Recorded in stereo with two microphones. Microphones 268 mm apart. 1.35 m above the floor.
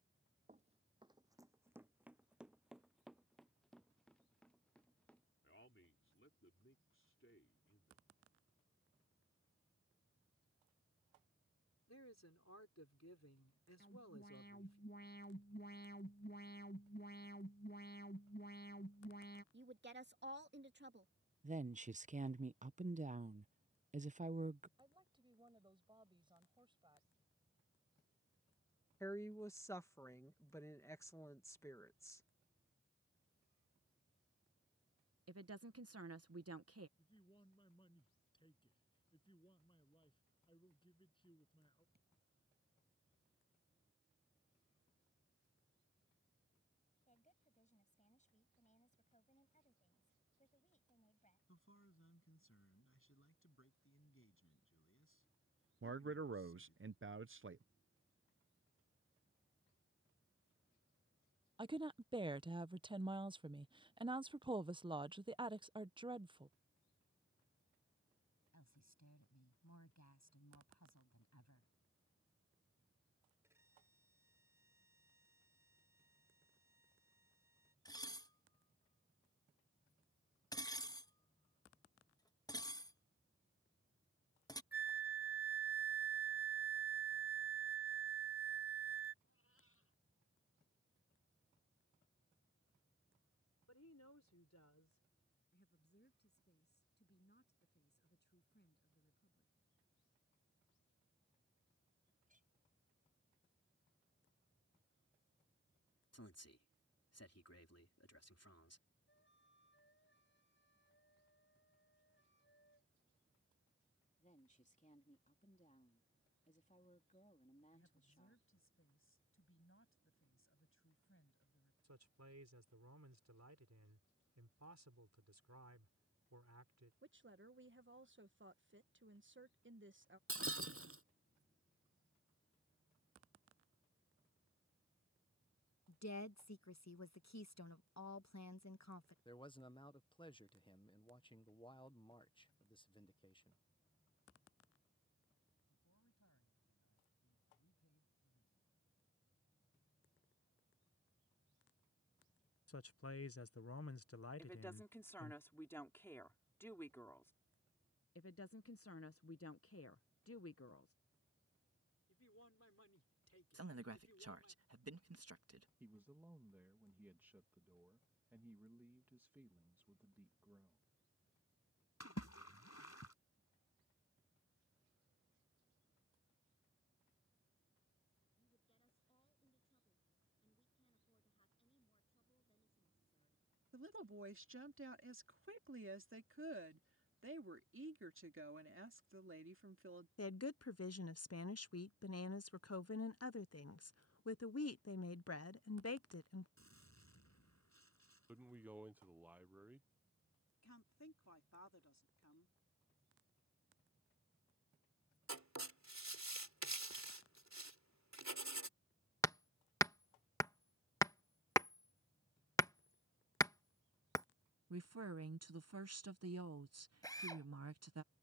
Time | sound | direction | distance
0.5 | running footsteps | 25° right (ahead or behind) | ?
5.4 | a man speaking | 50° left (ahead or behind) | ?
11.9 | a man speaking | 75° left (ahead or behind) | ?
13.8 | an alarm | 35° left (ahead or behind) | ?
19.5 | a woman speaking | 40° right (ahead or behind) | ?
21.4 | a woman speaking | 30° right (ahead or behind) | ?
24.8 | a woman speaking | 20° right (ahead or behind) | ?
29.0 | a woman speaking | 10° left (ahead or behind) | ?
35.3 | a woman speaking | 60° right (ahead or behind) | ?
37.0 | a man speaking | 20° left (ahead or behind) | ?
42.0 | tapping | 35° right (ahead or behind) | ?
47.1 | a woman speaking | 25° left (ahead or behind) | ?
51.5 | a man speaking | 50° left (ahead or behind) | ?
55.8 | a man speaking | 50° right (ahead or behind) | ?
61.6 | a woman speaking | 20° right (ahead or behind) | ?
68.5 | a woman speaking | 90° left | ?
73.4 | a violin | 10° right (ahead or behind) | ?
77.8 | dishes clattering | 15° left (ahead or behind) | ?
84.7 | a flute | 35° left (ahead or behind) | ?
89.2 | a cat meowing | 55° left (ahead or behind) | ?
93.7 | a woman speaking | 80° left | ?
95.5 | a woman speaking | 40° left (ahead or behind) | ?
102.3 | a clink | 30° right (ahead or behind) | ?
106.1 | a man speaking | 65° left (ahead or behind) | ?
109.1 | a flute | 45° left (ahead or behind) | ?
114.2 | a woman speaking | 25° left (ahead or behind) | ?
117.7 | a woman speaking | 50° left (ahead or behind) | ?
121.8 | a man speaking | 85° right | ?
127.0 | a woman speaking | 45° right (ahead or behind) | ?
130.3 | breaking glass | 55° right (ahead or behind) | ?
135.9 | a woman speaking | 80° left | ?
139.2 | a man speaking | 20° left (ahead or behind) | ?
145.7 | a man speaking | 70° left (ahead or behind) | ?
152.7 | a man speaking | 60° left (ahead or behind) | ?
154.4 | a woman speaking | 10° left (ahead or behind) | ?
158.2 | a woman speaking | 60° left (ahead or behind) | ?
162.1 | a man speaking | 60° left (ahead or behind) | ?
163.5 | a man speaking | 60° right (ahead or behind) | ?
165.8 | a man speaking | 10° right (ahead or behind) | ?
172.0 | a splash | 65° left (ahead or behind) | ?
178.4 | a woman speaking | 20° left (ahead or behind) | ?
183.7 | a woman speaking | 50° right (ahead or behind) | ?
190.2 | a woman speaking | 65° left (ahead or behind) | ?
196.6 | a gunshot | 85° left | ?
198.3 | a man speaking | 5° right (ahead or behind) | ?
200.6 | a woman speaking | 80° left | ?
205.3 | writing | 80° right | ?
209.2 | hammering | 10° left (ahead or behind) | ?
214.7 | a woman speaking | 65° right (ahead or behind) | ?
217.0 | a drill | 15° left (ahead or behind) | ?